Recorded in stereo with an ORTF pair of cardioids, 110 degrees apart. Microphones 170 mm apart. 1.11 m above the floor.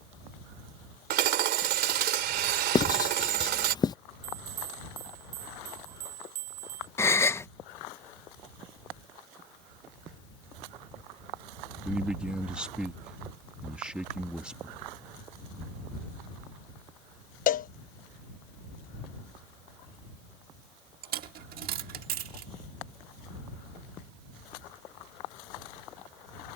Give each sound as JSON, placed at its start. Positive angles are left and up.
{"t": 1.1, "sound": "hammering", "azimuth_deg": -70}
{"t": 2.8, "sound": "writing", "azimuth_deg": 25}
{"t": 4.2, "sound": "a bell", "azimuth_deg": -70}
{"t": 7.0, "sound": "a gasp", "azimuth_deg": 15}
{"t": 11.8, "sound": "a man speaking", "azimuth_deg": -5}
{"t": 17.5, "sound": "a cowbell", "azimuth_deg": 55}
{"t": 21.0, "sound": "a dropped coin", "azimuth_deg": -65}